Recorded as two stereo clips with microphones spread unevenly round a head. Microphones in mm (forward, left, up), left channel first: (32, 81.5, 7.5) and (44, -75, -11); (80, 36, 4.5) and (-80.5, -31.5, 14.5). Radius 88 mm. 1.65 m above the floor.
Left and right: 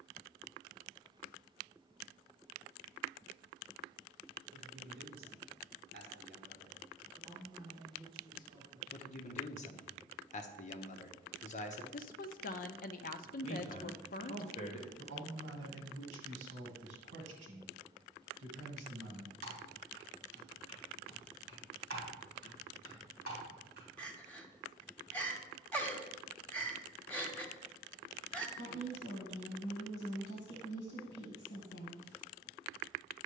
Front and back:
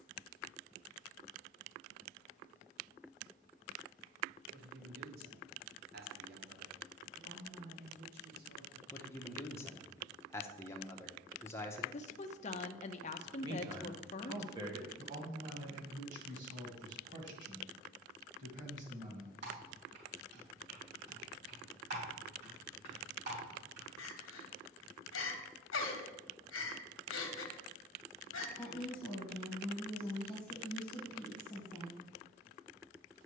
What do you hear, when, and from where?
4.5 s a man speaking: 125° right, 1.5 m
7.1 s a man speaking: 150° right, 1.7 m
8.9 s a man speaking: 95° left, 0.8 m
11.9 s a woman speaking: 75° left, 0.5 m
13.4 s a man speaking: 140° left, 1.0 m
15.0 s a man speaking: 110° right, 2.0 m
19.4 s typing on a keyboard: 125° right, 3.5 m
24.0 s crying: 15° left, 1.0 m
28.6 s a woman speaking: 105° left, 1.6 m